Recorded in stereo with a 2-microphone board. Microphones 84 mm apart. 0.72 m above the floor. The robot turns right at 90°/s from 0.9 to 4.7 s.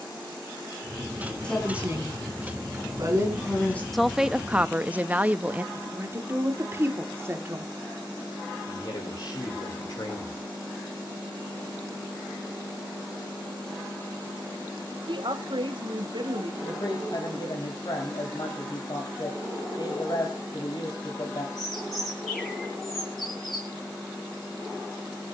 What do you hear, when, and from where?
1.4 s a woman speaking: 165° left, 6 m; by 3.8 s 25° left, 6 m
3.9 s a woman speaking: centre (ahead or behind), 0.5 m; by 5.6 s 20° right (ahead or behind), 0.5 m
5.7 s a woman speaking: 30° right (ahead or behind), 2.0 m
8.7 s a man speaking: 55° left (ahead or behind), 3 m
15.1 s a woman speaking: 80° right, 3 m
16.6 s a man speaking: 60° left (ahead or behind), 3.5 m
21.6 s a bird: centre (ahead or behind), 5.5 m